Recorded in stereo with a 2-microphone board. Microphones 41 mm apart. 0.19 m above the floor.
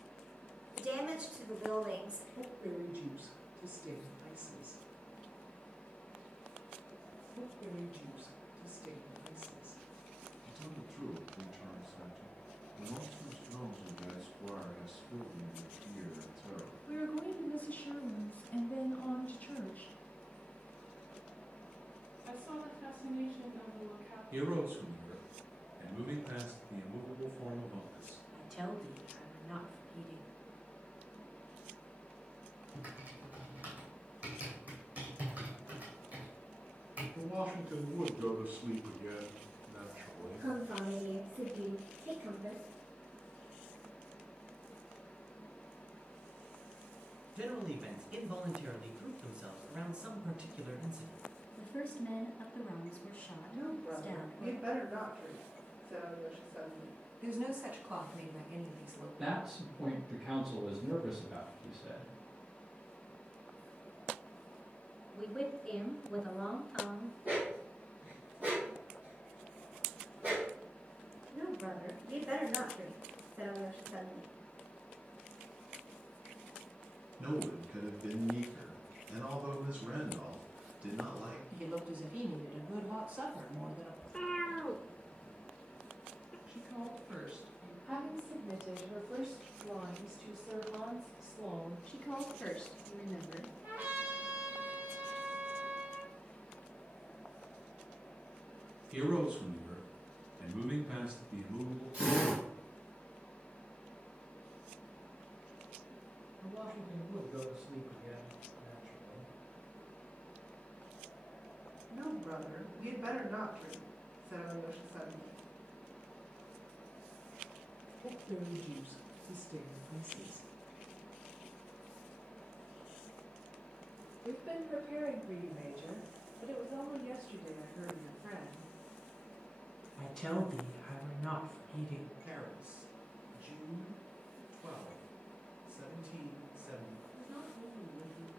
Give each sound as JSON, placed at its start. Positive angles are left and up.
{"t": 0.8, "sound": "a woman speaking", "side_deg": -35, "distance_m": 2.0}
{"t": 2.3, "sound": "a woman speaking", "side_deg": -55, "distance_m": 2.5}
{"t": 7.3, "sound": "a woman speaking", "side_deg": -40, "distance_m": 1.7}
{"t": 10.4, "sound": "a man speaking", "side_deg": -15, "distance_m": 1.3}
{"t": 16.9, "sound": "a woman speaking", "side_deg": 45, "distance_m": 1.3}
{"t": 22.2, "sound": "a woman speaking", "side_deg": -45, "distance_m": 2.5}
{"t": 24.3, "sound": "a man speaking", "side_deg": -65, "distance_m": 2.5}
{"t": 28.3, "sound": "a woman speaking", "side_deg": -10, "distance_m": 1.8}
{"t": 32.7, "sound": "typing on a keyboard", "side_deg": -50, "distance_m": 2.5}
{"t": 37.1, "sound": "a man speaking", "side_deg": -45, "distance_m": 1.7}
{"t": 40.4, "sound": "a woman speaking", "side_deg": -65, "distance_m": 3.5}
{"t": 47.4, "sound": "a man speaking", "side_deg": -30, "distance_m": 2.0}
{"t": 51.6, "sound": "a woman speaking", "side_deg": 30, "distance_m": 1.1}
{"t": 53.5, "sound": "a woman speaking", "side_deg": -30, "distance_m": 4.0}
{"t": 57.2, "sound": "a woman speaking", "side_deg": -45, "distance_m": 2.5}
{"t": 59.2, "sound": "a man speaking", "side_deg": -15, "distance_m": 3.0}
{"t": 65.1, "sound": "a woman speaking", "side_deg": 15, "distance_m": 1.8}
{"t": 67.2, "sound": "a dog barking", "side_deg": -40, "distance_m": 2.5}
{"t": 71.3, "sound": "a woman speaking", "side_deg": -50, "distance_m": 3.5}
{"t": 77.2, "sound": "a man speaking", "side_deg": -40, "distance_m": 1.2}
{"t": 81.5, "sound": "a woman speaking", "side_deg": -40, "distance_m": 2.0}
{"t": 84.0, "sound": "a cat meowing", "side_deg": 15, "distance_m": 1.0}
{"t": 86.5, "sound": "a woman speaking", "side_deg": -20, "distance_m": 2.0}
{"t": 87.8, "sound": "a woman speaking", "side_deg": -10, "distance_m": 3.5}
{"t": 91.9, "sound": "a woman speaking", "side_deg": 25, "distance_m": 1.3}
{"t": 93.6, "sound": "a trumpet", "side_deg": -60, "distance_m": 3.0}
{"t": 98.9, "sound": "a man speaking", "side_deg": -30, "distance_m": 1.8}
{"t": 101.9, "sound": "a drill", "side_deg": -35, "distance_m": 3.0}
{"t": 106.4, "sound": "a man speaking", "side_deg": -30, "distance_m": 2.0}
{"t": 111.9, "sound": "a woman speaking", "side_deg": -40, "distance_m": 2.0}
{"t": 118.0, "sound": "a woman speaking", "side_deg": -55, "distance_m": 2.5}
{"t": 124.2, "sound": "a woman speaking", "side_deg": -50, "distance_m": 4.0}
{"t": 130.0, "sound": "a woman speaking", "side_deg": 0, "distance_m": 2.5}
{"t": 132.2, "sound": "a man speaking", "side_deg": -40, "distance_m": 2.0}
{"t": 137.1, "sound": "a woman speaking", "side_deg": -40, "distance_m": 2.0}